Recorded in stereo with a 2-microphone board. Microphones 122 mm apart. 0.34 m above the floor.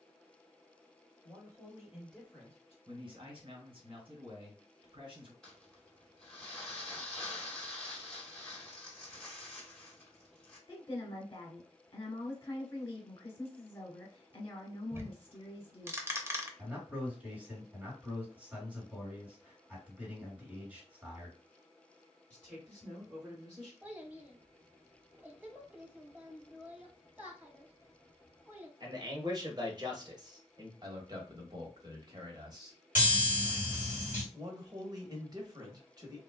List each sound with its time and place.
1.2 s a man speaking: 25° right (ahead or behind), 1.6 m; by 2.8 s 20° left (ahead or behind), 1.3 m
2.9 s a man speaking: 40° right (ahead or behind), 1.9 m
5.4 s crumpling: 5° left (ahead or behind), 1.5 m
10.7 s a woman speaking: 40° left (ahead or behind), 1.0 m
14.9 s ticking: 20° right (ahead or behind), 0.5 m
16.6 s a man speaking: 10° right (ahead or behind), 1.9 m
22.3 s a woman speaking: 15° right (ahead or behind), 1.8 m
23.8 s a child speaking: 10° right (ahead or behind), 1.1 m
28.8 s a man speaking: 35° right (ahead or behind), 1.0 m
30.8 s a man speaking: 35° right (ahead or behind), 1.2 m
33.0 s a chime: 15° right (ahead or behind), 1.8 m
34.3 s a man speaking: 35° right (ahead or behind), 1.1 m